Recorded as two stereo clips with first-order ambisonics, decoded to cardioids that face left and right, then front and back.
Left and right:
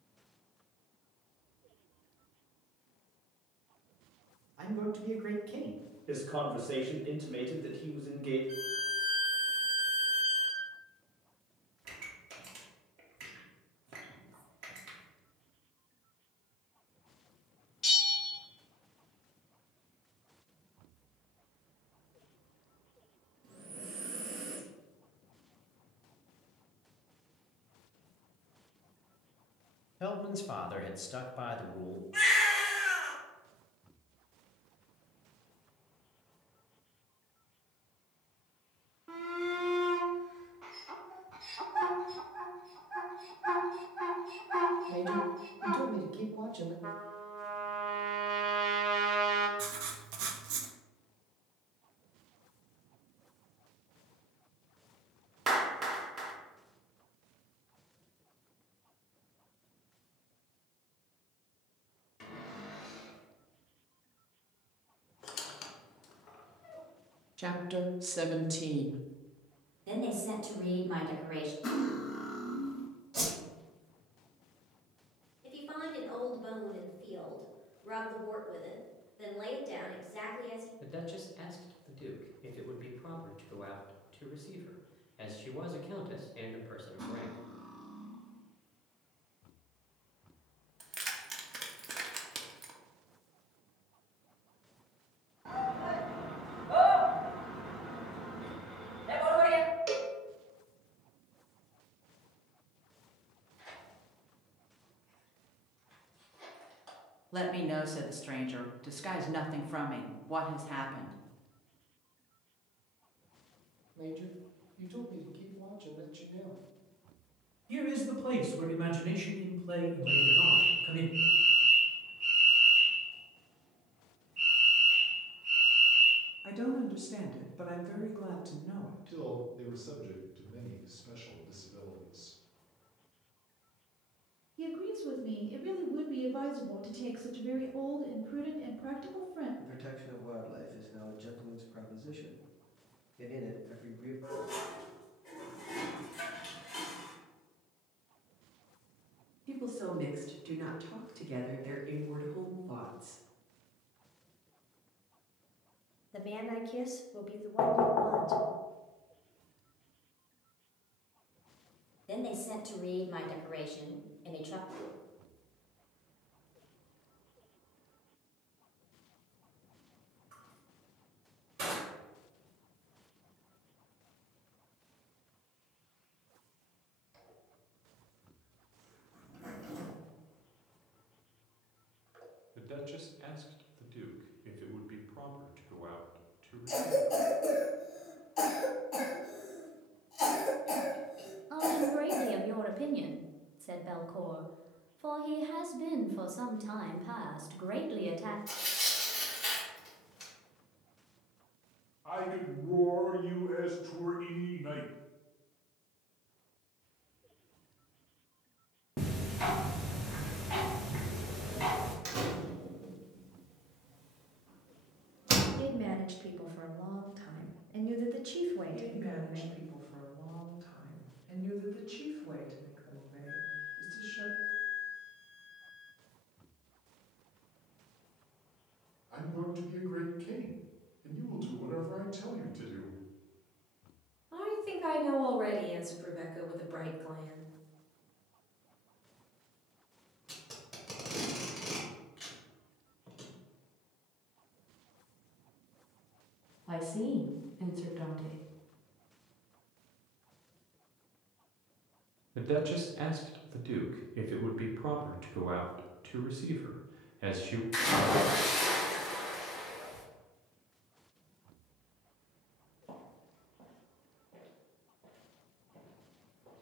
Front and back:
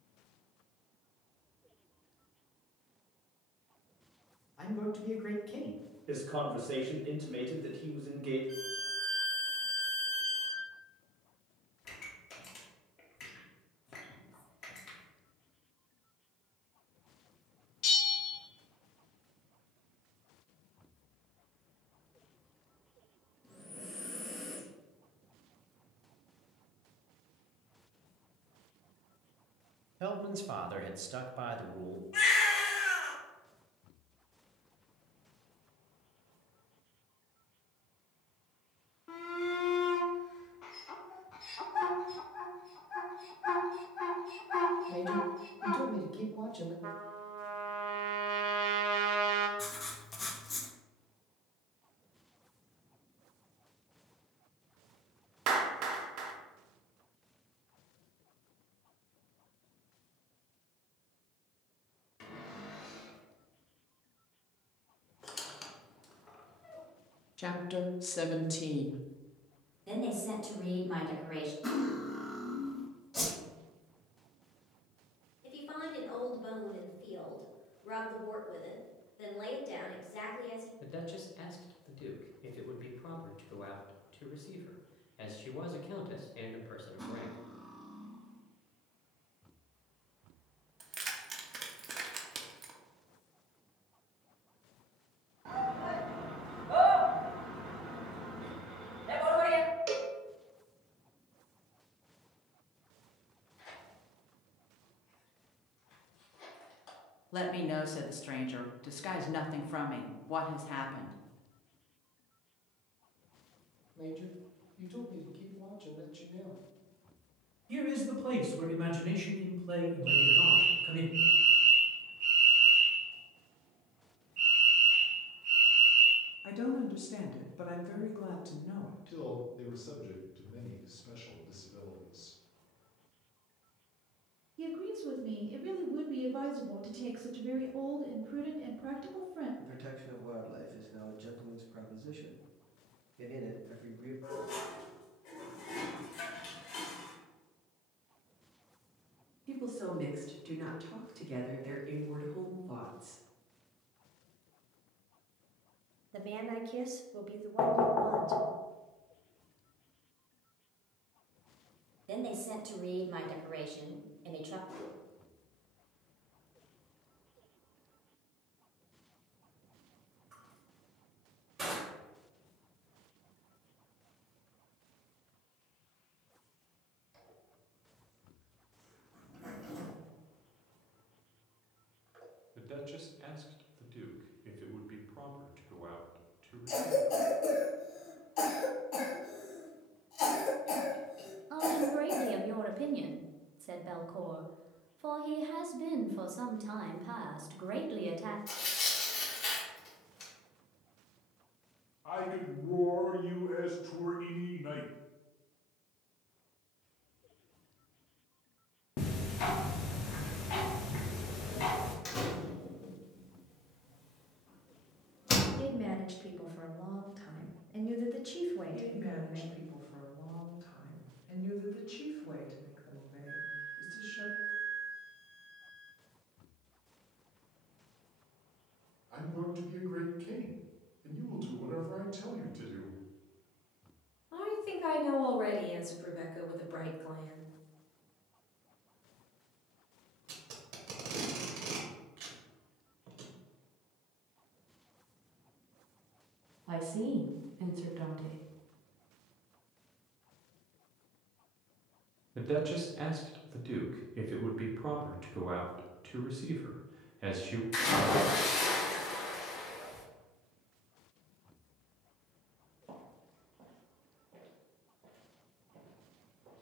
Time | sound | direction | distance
4.6 | a man speaking | 70° right | 1.3 m
6.1 | a man speaking | 135° right | 2 m
8.5 | a violin | 115° right | 1.7 m
11.8 | a pop | 55° right | 1.2 m
17.8 | a bell | 15° left | 1.3 m
23.4 | breathing | 75° right | 1.0 m
30.0 | a man speaking | 155° left | 0.7 m
32.1 | a baby crying | 5° left | 2 m
39.1 | a shout | 35° right | 0.6 m
44.9 | a man speaking | 80° right | 1.2 m
46.8 | a trumpet | 150° right | 0.6 m
49.6 | writing | 75° right | 0.6 m
55.5 | a clap | 155° right | 0.7 m
62.2 | a cupboard door | 15° left | 1.6 m
65.2 | a squeak | 65° left | 0.6 m
67.4 | a woman speaking | 40° right | 0.6 m
69.9 | a woman speaking | 100° right | 1.4 m
71.6 | cutlery clinking | 80° left | 0.9 m
73.1 | a whoosh | 65° right | 1.5 m
75.4 | a woman speaking | 5° left | 2 m
80.8 | a man speaking | 20° left | 1.2 m
87.0 | cutlery clinking | 95° right | 0.7 m
90.8 | keys jangling | 140° right | 0.6 m
95.5 | a shout | 150° right | 1.9 m
99.9 | a cowbell | 145° right | 0.6 m
103.6 | tearing paper | 25° right | 2 m
107.3 | a woman speaking | 15° right | 0.7 m
114.0 | a man speaking | 70° right | 1.3 m
117.7 | a man speaking | 120° right | 1.9 m
120.1 | a fire alarm | 145° right | 1.6 m
126.4 | a woman speaking | 10° right | 0.6 m
129.1 | a man speaking | 30° right | 0.8 m
134.6 | a woman speaking | 135° right | 0.8 m
139.6 | a man speaking | 175° right | 1.6 m
144.2 | dishes clattering | 10° left | 1.8 m
149.5 | a woman speaking | 115° right | 1.4 m
156.1 | a woman speaking | 165° left | 0.7 m
157.6 | knocking | 50° left | 0.5 m
162.1 | a woman speaking | 165° left | 0.7 m
164.7 | a whoosh | 25° right | 1.0 m
170.3 | crushing | 110° right | 1.9 m
177.1 | a zipper | 115° right | 1.8 m
182.6 | a man speaking | 125° right | 1.0 m
186.7 | a cough | 25° left | 1.8 m
191.5 | a woman speaking | 135° right | 0.7 m
198.5 | tearing paper | 10° right | 1.4 m
202.1 | a man speaking | straight ahead | 0.7 m
209.0 | ticking | 15° right | 1.3 m
212.1 | a door slam | 65° right | 1.0 m
215.6 | a woman speaking | 90° right | 0.7 m
218.7 | a woman speaking | 30° right | 1.9 m
223.2 | a flute | 120° right | 1.8 m
229.1 | a man speaking | 145° right | 2.0 m
234.3 | a woman speaking | 15° right | 1.6 m
240.3 | tape being pulled | 175° right | 1.0 m
246.7 | a woman speaking | 175° right | 1.6 m
252.3 | a man speaking | 110° right | 0.6 m
257.7 | a splash | 35° left | 2 m
262.9 | footsteps | 150° right | 1.8 m